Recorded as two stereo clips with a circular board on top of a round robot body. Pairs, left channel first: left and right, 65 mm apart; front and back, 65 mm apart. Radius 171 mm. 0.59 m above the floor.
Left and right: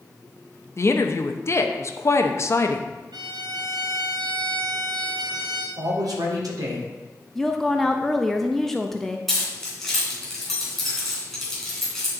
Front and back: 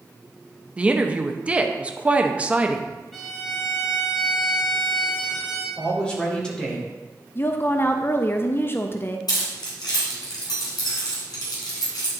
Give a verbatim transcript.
The interview with Dick was quite exciting. All is ready today. You have gone out earlier than usual today.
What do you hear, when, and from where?
0.8 s a woman speaking: 115° left, 0.8 m
3.1 s a violin: 90° right, 0.8 m
5.8 s a man speaking: 75° right, 1.8 m
7.3 s a woman speaking: 10° left, 0.7 m
9.3 s keys jangling: straight ahead, 3 m